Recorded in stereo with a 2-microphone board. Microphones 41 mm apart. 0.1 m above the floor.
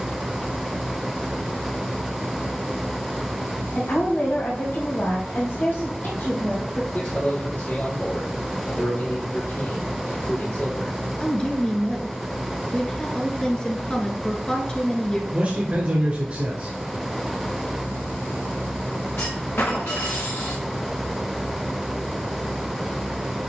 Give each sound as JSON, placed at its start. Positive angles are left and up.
{"t": 3.8, "sound": "a woman speaking", "side_deg": 65, "distance_m": 3.5}
{"t": 6.9, "sound": "a man speaking", "side_deg": 45, "distance_m": 2.5}
{"t": 11.2, "sound": "a woman speaking", "side_deg": 20, "distance_m": 1.1}
{"t": 15.3, "sound": "a man speaking", "side_deg": -30, "distance_m": 1.8}
{"t": 19.2, "sound": "a clunk", "side_deg": 75, "distance_m": 3.0}